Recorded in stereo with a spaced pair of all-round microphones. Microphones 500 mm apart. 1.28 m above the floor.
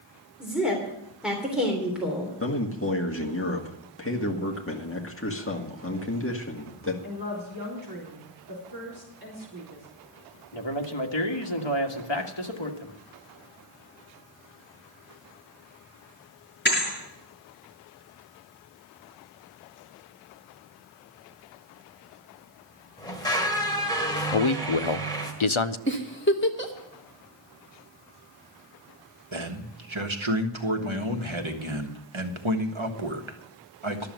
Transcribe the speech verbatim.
Zip at the candy pull. Some employers in Europe pay their workmen an extra sum on condition that and loves young dream, the first and sweetest. Never mention my theories until I have some facts to support them. A weak will is uns- Then, gesturing toward my own head again and pointing upward, I...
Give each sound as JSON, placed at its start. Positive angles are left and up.
{"t": 0.4, "sound": "a woman speaking", "side_deg": 0, "distance_m": 3.5}
{"t": 2.4, "sound": "a man speaking", "side_deg": 25, "distance_m": 1.7}
{"t": 7.0, "sound": "a woman speaking", "side_deg": -45, "distance_m": 4.0}
{"t": 10.5, "sound": "a man speaking", "side_deg": 55, "distance_m": 1.6}
{"t": 16.6, "sound": "a thud", "side_deg": 20, "distance_m": 6.5}
{"t": 23.0, "sound": "a squeak", "side_deg": 5, "distance_m": 1.7}
{"t": 24.3, "sound": "a man speaking", "side_deg": 65, "distance_m": 0.6}
{"t": 25.9, "sound": "a giggle", "side_deg": 20, "distance_m": 1.2}
{"t": 29.3, "sound": "a man speaking", "side_deg": -60, "distance_m": 1.5}